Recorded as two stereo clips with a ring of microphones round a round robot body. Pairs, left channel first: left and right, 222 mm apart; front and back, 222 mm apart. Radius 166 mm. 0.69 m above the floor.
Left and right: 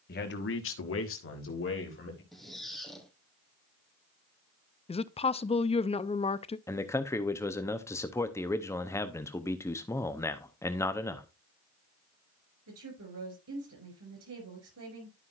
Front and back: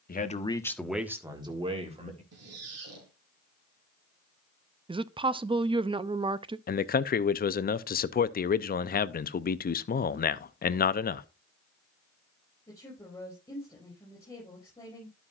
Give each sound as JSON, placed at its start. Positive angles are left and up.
{"t": 0.1, "sound": "a man speaking", "azimuth_deg": 45, "distance_m": 1.2}
{"t": 2.3, "sound": "a squeak", "azimuth_deg": 180, "distance_m": 3.0}
{"t": 4.9, "sound": "a woman speaking", "azimuth_deg": 130, "distance_m": 0.5}
{"t": 6.7, "sound": "a man speaking", "azimuth_deg": 20, "distance_m": 0.6}
{"t": 12.7, "sound": "a woman speaking", "azimuth_deg": -80, "distance_m": 5.0}